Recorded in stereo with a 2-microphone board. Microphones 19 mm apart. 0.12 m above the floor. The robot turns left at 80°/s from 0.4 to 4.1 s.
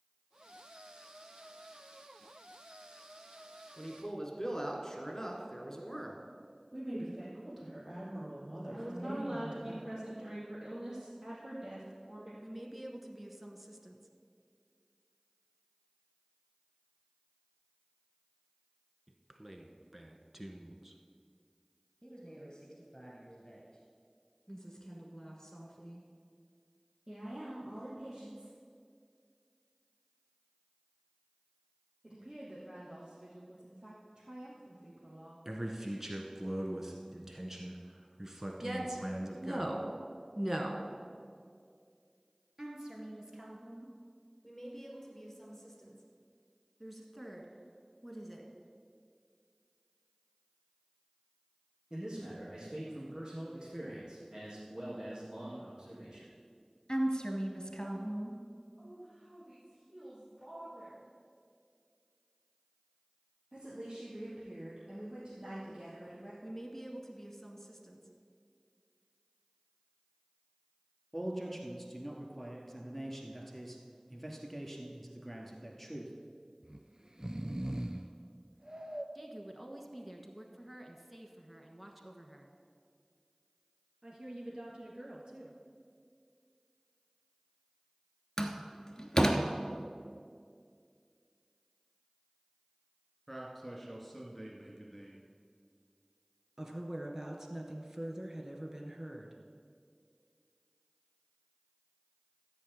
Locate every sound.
3.8 s a man speaking: 10° left (ahead or behind), 1.7 m; by 6.2 s 20° left (ahead or behind), 1.7 m
6.7 s a woman speaking: 10° right (ahead or behind), 5 m
8.7 s a woman speaking: 45° right (ahead or behind), 3.5 m
12.4 s a woman speaking: 15° right (ahead or behind), 1.2 m
19.1 s a man speaking: 15° right (ahead or behind), 1.2 m
22.0 s a man speaking: 30° left (ahead or behind), 2 m
24.5 s a woman speaking: 25° left (ahead or behind), 1.8 m
27.1 s a woman speaking: 25° right (ahead or behind), 3 m
32.0 s a woman speaking: 60° right (ahead or behind), 3 m
35.5 s a man speaking: 25° right (ahead or behind), 1.2 m
38.6 s a woman speaking: 25° right (ahead or behind), 1.6 m
42.6 s a woman speaking: 30° right (ahead or behind), 2 m
44.4 s a woman speaking: 10° left (ahead or behind), 3 m
46.8 s a woman speaking: 5° right (ahead or behind), 1.7 m
51.9 s a man speaking: 45° right (ahead or behind), 4.5 m
56.9 s a woman speaking: 35° left (ahead or behind), 1.7 m
58.8 s a woman speaking: 20° right (ahead or behind), 5 m
63.5 s a woman speaking: 45° right (ahead or behind), 3.5 m
66.4 s a woman speaking: 15° left (ahead or behind), 1.4 m
71.1 s a man speaking: 5° left (ahead or behind), 1.9 m
76.6 s snoring: 40° right (ahead or behind), 0.8 m
79.2 s a woman speaking: 10° right (ahead or behind), 1.3 m
84.0 s a woman speaking: 50° right (ahead or behind), 2.5 m
88.4 s a door slam: 25° left (ahead or behind), 1.2 m
93.3 s a man speaking: centre (ahead or behind), 1.9 m
96.6 s a woman speaking: 30° right (ahead or behind), 1.6 m